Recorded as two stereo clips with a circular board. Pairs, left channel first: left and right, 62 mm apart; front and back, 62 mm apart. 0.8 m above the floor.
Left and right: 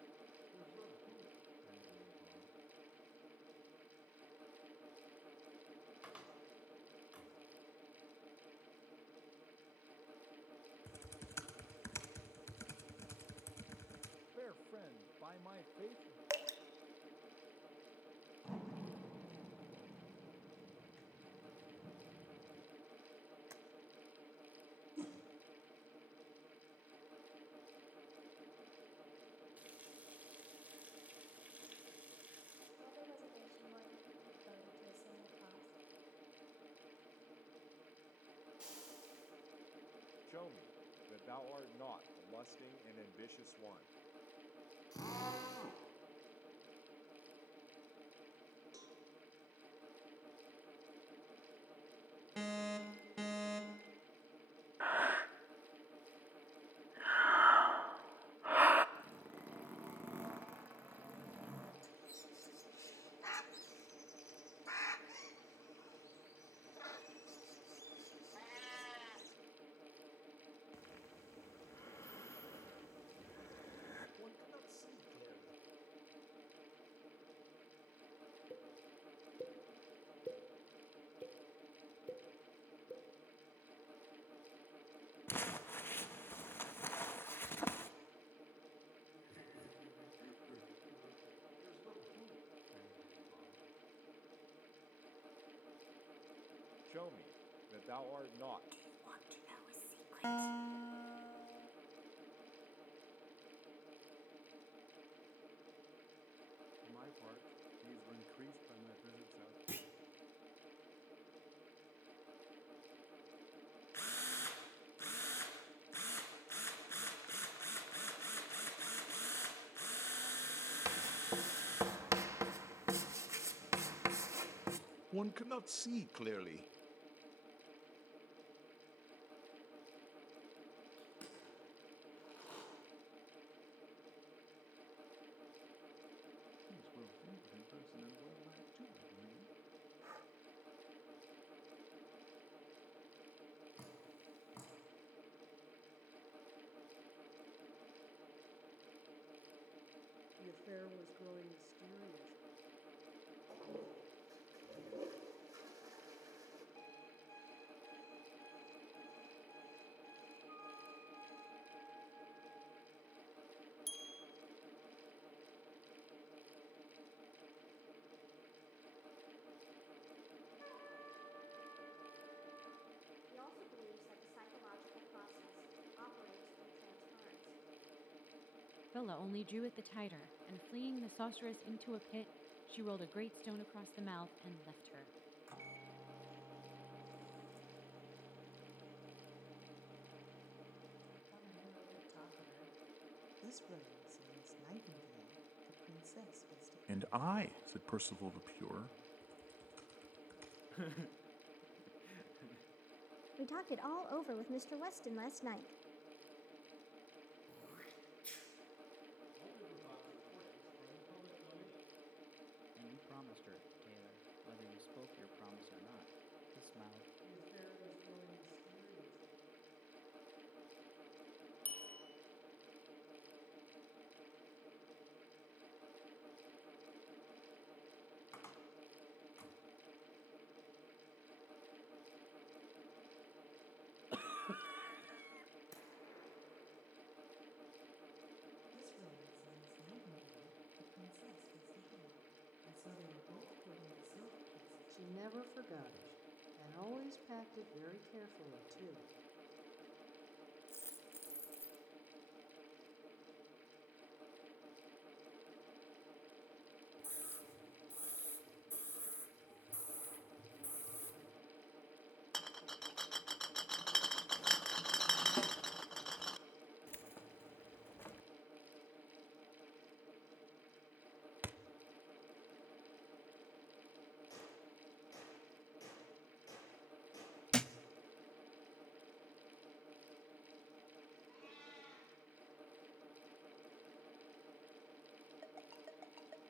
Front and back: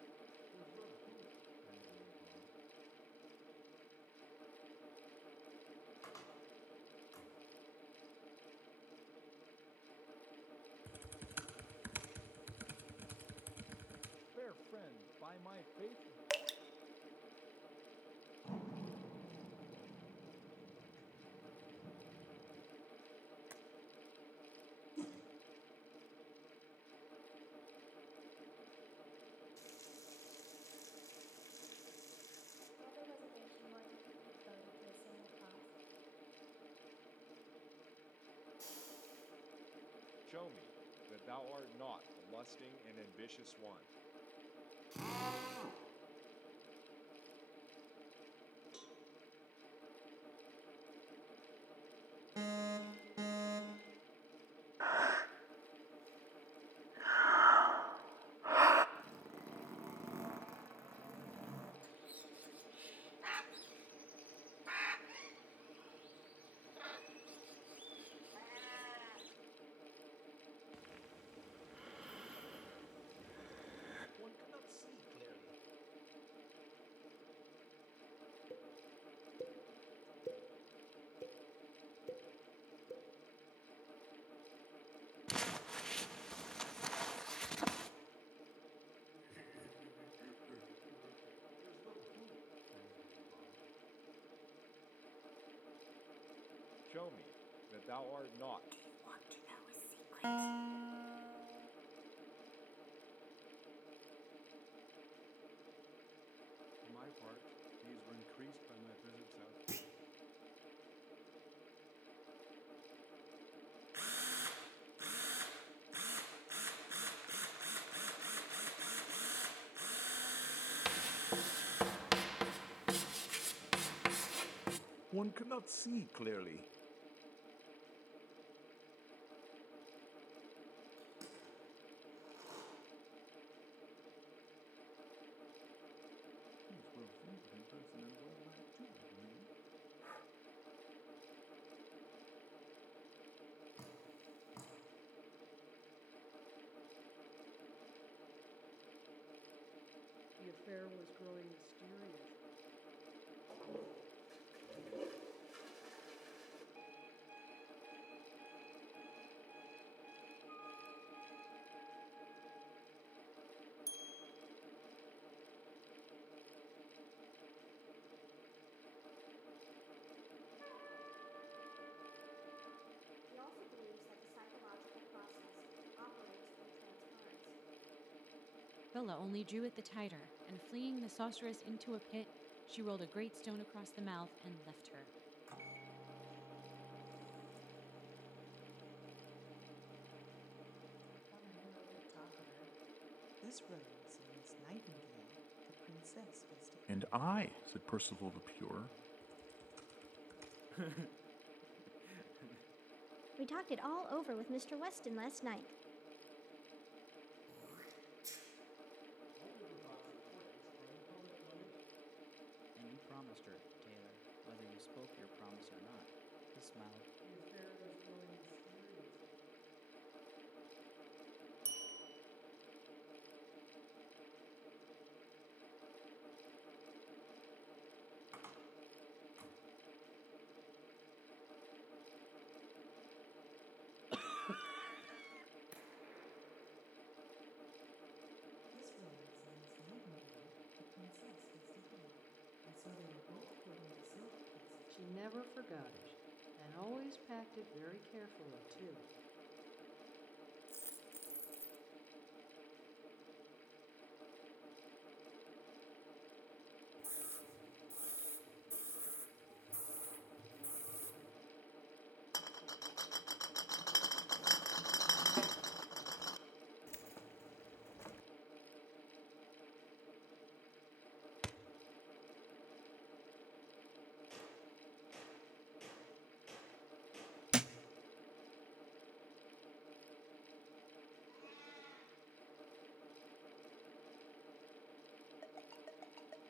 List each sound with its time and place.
0.5 s a man speaking: 165° right, 5.5 m
6.0 s a cupboard door: 20° right, 4 m
10.9 s typing on a keyboard: 130° left, 1.4 m
14.4 s a man speaking: 55° right, 0.6 m
16.3 s dripping: 90° right, 1.0 m
18.4 s a door slam: straight ahead, 4.5 m
23.5 s tapping: 130° right, 1.3 m
25.0 s a whoosh: 40° right, 8.5 m
29.6 s a running tap: 25° right, 1.9 m
32.8 s a woman speaking: 115° right, 4.5 m
38.6 s frying: 15° right, 7.5 m
40.3 s a man speaking: 80° left, 0.7 m
44.9 s a drill: 90° left, 3.5 m
48.7 s a cowbell: 100° right, 2.0 m
52.4 s an alarm: straight behind, 4 m
54.8 s breathing: 150° right, 0.6 m
59.0 s a zipper: 145° right, 3.5 m
61.8 s a bird: 115° left, 1.0 m
68.3 s a cat meowing: 175° right, 0.9 m
70.7 s breathing: 100° left, 1.5 m
74.2 s a man speaking: 100° left, 2.5 m
78.5 s a pop: 25° left, 2.5 m
85.3 s crumpling: 75° left, 1.1 m
89.1 s laughter: 95° left, 1.9 m
91.6 s a man speaking: 170° right, 6.5 m
96.9 s a man speaking: 50° right, 0.7 m
98.7 s whispering: 45° right, 1.2 m
100.2 s a guitar: 130° left, 1.7 m
106.8 s a man speaking: 80° right, 1.1 m
109.7 s a clunk: 145° right, 1.1 m
113.9 s a drill: 135° left, 4 m
120.8 s writing: 95° right, 1.1 m
125.1 s a man speaking: 10° right, 0.5 m
131.0 s crushing: 155° left, 8.5 m
136.7 s a man speaking: 20° left, 1.3 m
140.0 s breathing: 55° right, 0.9 m
143.8 s dripping: 40° left, 6 m
150.4 s a woman speaking: 110° right, 1.1 m
153.5 s a toilet flushing: 95° right, 3.5 m
156.8 s an alarm clock: 120° left, 7.5 m
160.5 s a flute: 50° right, 8.5 m
163.9 s a bell: 5° left, 1.9 m
170.6 s a trumpet: 50° left, 3 m
173.3 s a woman speaking: 165° left, 2 m
178.9 s a woman speaking: 95° left, 0.7 m
185.5 s a microwave: 135° right, 1.3 m
191.3 s a woman speaking: 50° left, 4.5 m
193.4 s a woman speaking: 85° right, 1.4 m
196.9 s a man speaking: 50° right, 0.5 m
199.2 s typing on a keyboard: 140° right, 3 m
200.7 s laughter: 140° left, 0.8 m
203.4 s a woman speaking: 80° left, 0.7 m
207.5 s throat clearing: 160° left, 3.5 m
209.4 s a man speaking: 25° left, 9.5 m
212.8 s a man speaking: 110° right, 1.0 m
217.2 s a woman speaking: 130° left, 5.5 m
221.7 s a bell: 150° left, 2.5 m
228.3 s a cupboard door: 135° left, 2.5 m
234.1 s a cough: 105° right, 0.7 m
235.7 s a gunshot: 110° left, 4.5 m
238.7 s a woman speaking: 175° right, 10 m
244.9 s a woman speaking: 110° right, 1.9 m
250.7 s a dropped coin: 45° left, 2 m
257.0 s a scream: 140° left, 3 m
262.3 s a rattle: 10° left, 0.8 m
265.4 s a snare drum: 120° left, 0.6 m
266.9 s keys jangling: 40° left, 0.8 m
271.4 s a thud: 75° right, 0.5 m
274.3 s a gunshot: 80° left, 9.5 m
277.5 s a thud: 140° left, 0.6 m
281.3 s a cat meowing: 20° left, 6.5 m
285.4 s a ringtone: 45° right, 1.7 m